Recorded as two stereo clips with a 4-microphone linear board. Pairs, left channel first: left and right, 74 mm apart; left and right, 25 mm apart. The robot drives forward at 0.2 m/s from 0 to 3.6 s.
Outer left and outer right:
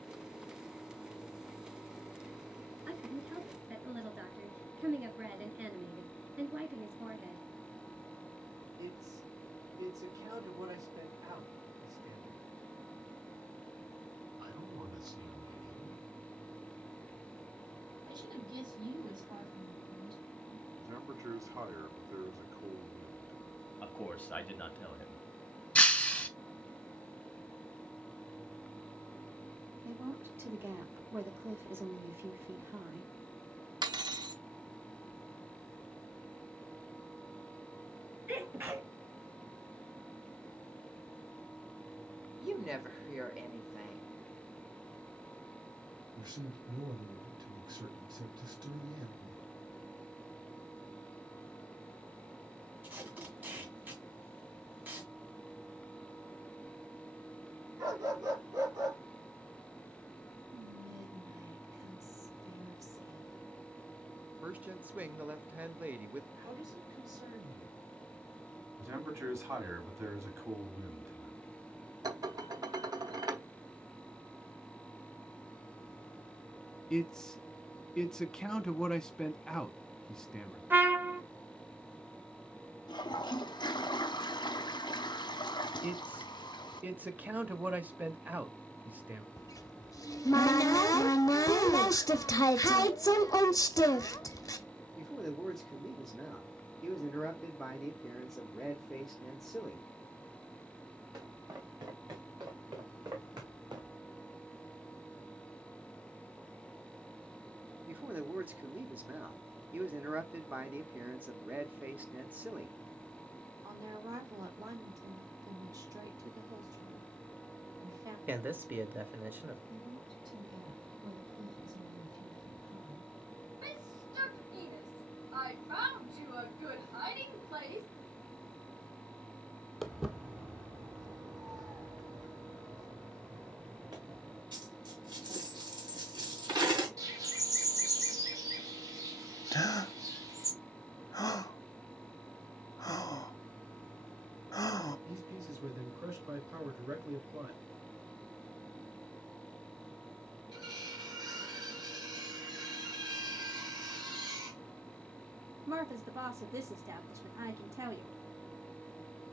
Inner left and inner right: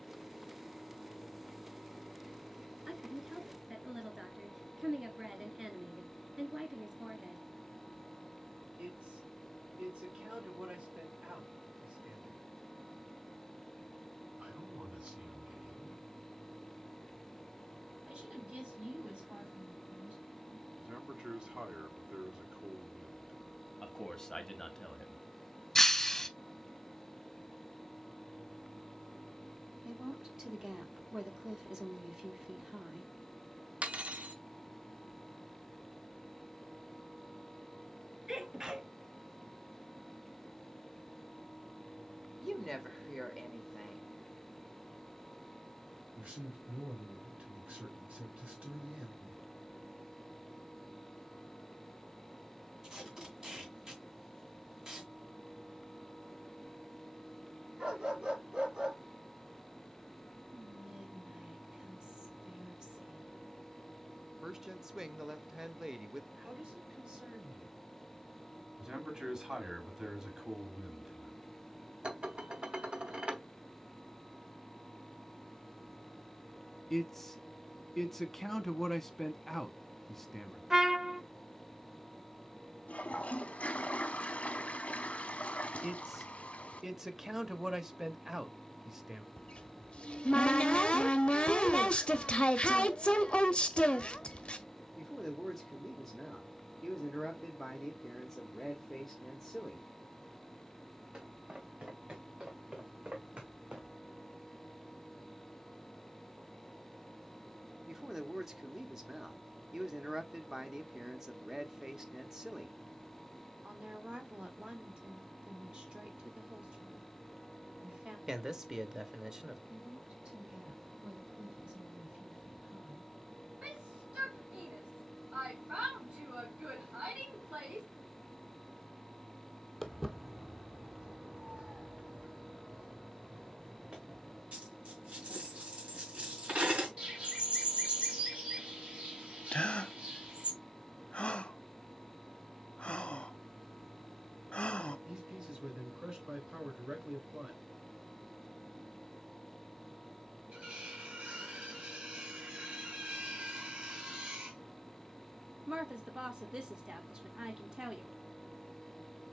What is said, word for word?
I couldn't help it, said the little doctor, coming up red and animated, and wiping his forehead. It's... it's a count of what I spent out, Miss Stanley. I don't want to see you leave. I should have guessed you as far from the point. The temperature is higher, but there is a cold wind. Of course, I did not tell him. They walked to the gap, where the cliff is only a few feet high. You never hear anything. There seems no other way to make certain except to stir the animal. First gent swing the left-hand lady with... How does it concern you? The temperature is higher, but there is a cold wind tonight. It's... it's a count of what I spent out, he stammered. It's... it's a count of what I spent out, he stammered. Mein Stift halten. Heizung und Stift. Before the words could leave his mouth, he was interrupted by the appearance of red-faced Aunt Silly. Before the words could leave his mouth, he was interrupted by the appearance of red-faced Aunt Silly. On their arrival at Lymington, they went straight to the hostelry and found... Can this be a definition of... They walked to the gap, where the cliff is only a few feet high. Mister Penis, I found you a good hiding place. These pieces were then crushed by power directly applied. Martha's the boss of this establishment, I can tell you.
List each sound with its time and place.
2.9 s a woman speaking: 20° right (ahead or behind), 1.6 m; by 7.5 s 25° right (ahead or behind), 1.5 m
8.8 s a man speaking: 50° right (ahead or behind), 1.9 m
14.4 s a man speaking: 75° right (ahead or behind), 3.5 m
18.1 s a woman speaking: 75° right (ahead or behind), 4 m
20.8 s a man speaking: 45° right (ahead or behind), 1.1 m
23.8 s a man speaking: 20° left (ahead or behind), 0.8 m
25.8 s breaking glass: 15° left (ahead or behind), 0.6 m
29.9 s a woman speaking: 30° right (ahead or behind), 1.1 m
33.8 s cutlery clinking: 70° right (ahead or behind), 0.6 m
38.3 s a sneeze: 35° right (ahead or behind), 1.9 m
42.4 s a woman speaking: 5° right (ahead or behind), 1.1 m
46.1 s a man speaking: 75° right (ahead or behind), 3 m
52.8 s tape being pulled: 20° right (ahead or behind), 1.7 m
57.8 s a dog barking: 55° right (ahead or behind), 3 m
60.5 s whispering: 50° right (ahead or behind), 2 m
64.4 s a woman speaking: 20° right (ahead or behind), 0.5 m
66.3 s a man speaking: 55° right (ahead or behind), 3.5 m
68.8 s a man speaking: 35° right (ahead or behind), 1.7 m
72.0 s dishes clattering: 60° right (ahead or behind), 0.8 m
76.9 s a man speaking: 10° left (ahead or behind), 0.7 m
80.7 s a trumpet: 25° right (ahead or behind), 0.6 m
82.9 s a toilet flushing: 85° left, 0.5 m
85.8 s a man speaking: 20° right (ahead or behind), 0.7 m
89.4 s a cupboard door: 50° left (ahead or behind), 0.6 m
95.0 s a man speaking: 5° left (ahead or behind), 0.9 m
101.1 s footsteps: 65° right (ahead or behind), 3 m; by 104.0 s 70° right (ahead or behind), 1.7 m
107.9 s a man speaking: 20° right (ahead or behind), 0.8 m
113.6 s a woman speaking: 55° right (ahead or behind), 1.2 m
118.3 s a man speaking: 25° right (ahead or behind), 0.7 m
119.7 s a woman speaking: 75° right (ahead or behind), 4 m
123.6 s a shout: 65° right (ahead or behind), 2.5 m
129.8 s footsteps: 5° left (ahead or behind), 0.7 m; by 134.4 s 65° right (ahead or behind), 3 m
134.5 s a dropped coin: 80° right, 2.5 m
137.0 s a bird: 50° right (ahead or behind), 1.8 m
139.5 s a gasp: 55° left (ahead or behind), 0.5 m
145.1 s a man speaking: 45° right (ahead or behind), 2.5 m
150.5 s cutlery clinking: 75° right (ahead or behind), 2.0 m
155.7 s a woman speaking: 40° right (ahead or behind), 0.7 m